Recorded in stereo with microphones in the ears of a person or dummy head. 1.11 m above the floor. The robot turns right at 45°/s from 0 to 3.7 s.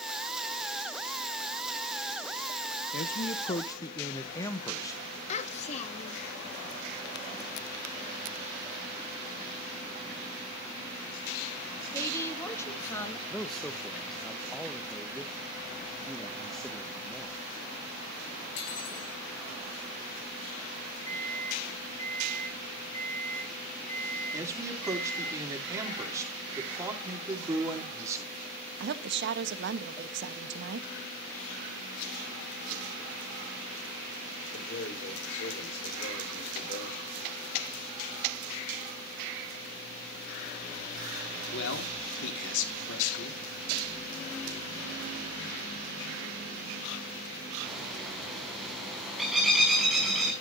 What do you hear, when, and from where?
2.9 s a man speaking: 115° left, 0.7 m; by 5.0 s 150° left, 0.7 m
5.3 s a child speaking: 35° left (ahead or behind), 0.6 m
11.9 s a woman speaking: 10° left (ahead or behind), 1.8 m
13.3 s a man speaking: 5° left (ahead or behind), 0.6 m
18.6 s cutlery clinking: 65° left (ahead or behind), 3.5 m
21.1 s a microwave: 25° left (ahead or behind), 1.8 m
24.3 s a man speaking: 20° right (ahead or behind), 3.5 m
28.8 s a woman speaking: 55° right (ahead or behind), 1.1 m
34.5 s a man speaking: 50° left (ahead or behind), 5 m
41.5 s a man speaking: 70° left (ahead or behind), 2 m
47.6 s a bird: centre (ahead or behind), 5.5 m